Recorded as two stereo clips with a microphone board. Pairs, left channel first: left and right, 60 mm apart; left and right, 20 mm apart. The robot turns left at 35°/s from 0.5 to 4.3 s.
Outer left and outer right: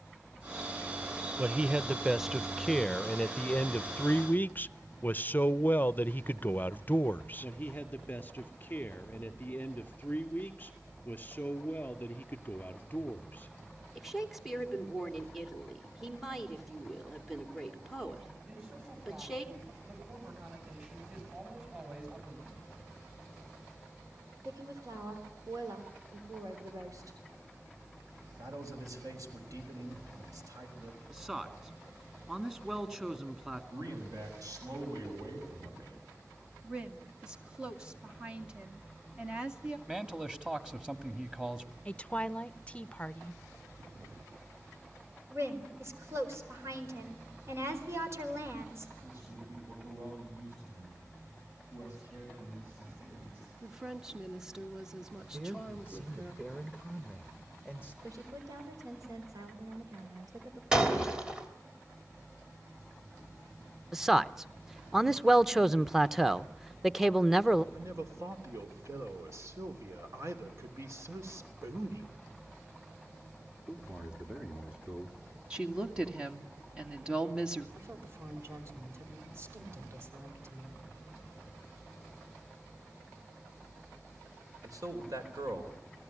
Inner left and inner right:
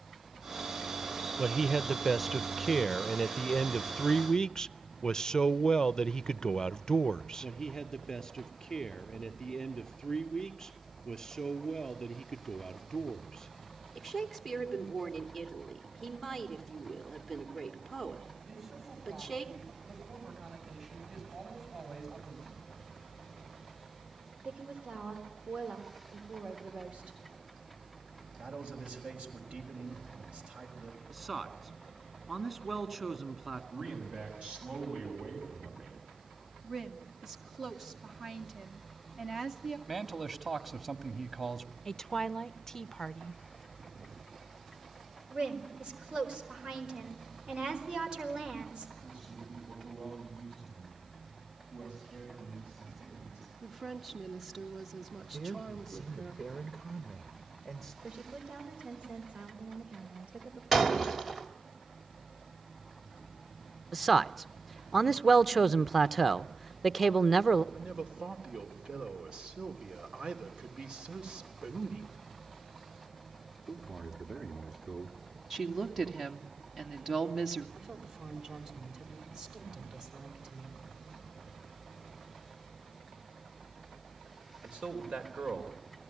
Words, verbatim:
But he had the best of care, and at the end of three weeks was so well that he could go out of doors. But he had the best of care, and at the end of three weeks was so well that he could go out of doors. If Shakespeare had been born in Italy, he might, if you will, have been a great poet. In social but thought, Shakespeare, the former connotation is almost always affirmative. Thick in the cloud, boil up and pour over the roast. The shadows of his face were deepening on his tight lip. Besides, on this well-chosen platform, Rhyn backed slowly away from the man. Rhyn is close behind him, and as the Mantelish talks of something he calls a twilight tea party. Rhyn is close behind him, and as the otter lands, the French minister was as much there charmed with her. Baron Conrad, and so she put down her ten cents silently on the counter and took up a. Besides, on this well-chosen plateau, the cable never. I never thought the old fellow or Sylvia either could be so spoony. So far as the very noise go. She looked at him, and the dull misery. I felt the fine gentleman took an instinctive dislike to me. And so with that girl,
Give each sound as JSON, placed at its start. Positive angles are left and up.
{"t": 1.4, "sound": "a man speaking", "azimuth_deg": -140, "distance_m": 0.6}
{"t": 7.4, "sound": "a man speaking", "side_deg": 30, "distance_m": 2.5}
{"t": 13.9, "sound": "a woman speaking", "side_deg": -5, "distance_m": 3.0}
{"t": 18.5, "sound": "a man speaking", "side_deg": -30, "distance_m": 6.0}
{"t": 24.4, "sound": "a woman speaking", "side_deg": -80, "distance_m": 3.5}
{"t": 28.4, "sound": "a man speaking", "side_deg": -75, "distance_m": 6.0}
{"t": 31.1, "sound": "a man speaking", "side_deg": -15, "distance_m": 2.5}
{"t": 33.7, "sound": "a man speaking", "side_deg": -75, "distance_m": 6.5}
{"t": 36.6, "sound": "a woman speaking", "side_deg": -15, "distance_m": 2.0}
{"t": 39.9, "sound": "a man speaking", "side_deg": -15, "distance_m": 1.6}
{"t": 41.9, "sound": "a woman speaking", "side_deg": 25, "distance_m": 0.7}
{"t": 45.3, "sound": "a woman speaking", "side_deg": -50, "distance_m": 4.5}
{"t": 49.0, "sound": "a man speaking", "side_deg": -40, "distance_m": 7.5}
{"t": 53.6, "sound": "a woman speaking", "side_deg": -10, "distance_m": 1.7}
{"t": 55.3, "sound": "a man speaking", "side_deg": -20, "distance_m": 1.2}
{"t": 58.0, "sound": "a woman speaking", "side_deg": -80, "distance_m": 3.5}
{"t": 60.7, "sound": "breaking glass", "side_deg": -15, "distance_m": 3.0}
{"t": 63.9, "sound": "a man speaking", "side_deg": -5, "distance_m": 0.7}
{"t": 67.7, "sound": "a man speaking", "side_deg": -50, "distance_m": 3.0}
{"t": 73.7, "sound": "a man speaking", "side_deg": -20, "distance_m": 2.5}
{"t": 75.5, "sound": "a woman speaking", "side_deg": -15, "distance_m": 2.0}
{"t": 77.8, "sound": "a woman speaking", "side_deg": -50, "distance_m": 3.5}
{"t": 84.6, "sound": "a man speaking", "side_deg": -80, "distance_m": 4.5}